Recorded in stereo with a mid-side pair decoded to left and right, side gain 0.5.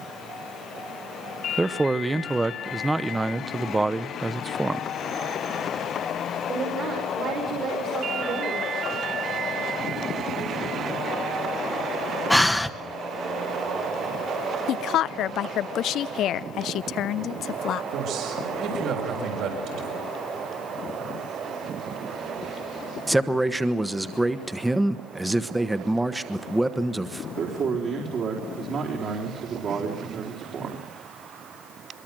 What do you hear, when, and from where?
1.6 s a man speaking: 15° right, 1.2 m
6.5 s a woman speaking: 55° right, 5 m
12.3 s breathing: straight ahead, 1.2 m
14.7 s a woman speaking: 65° left, 0.7 m
17.9 s a man speaking: 70° right, 6 m
23.1 s a man speaking: 15° right, 1.3 m
27.4 s a man speaking: 55° right, 4 m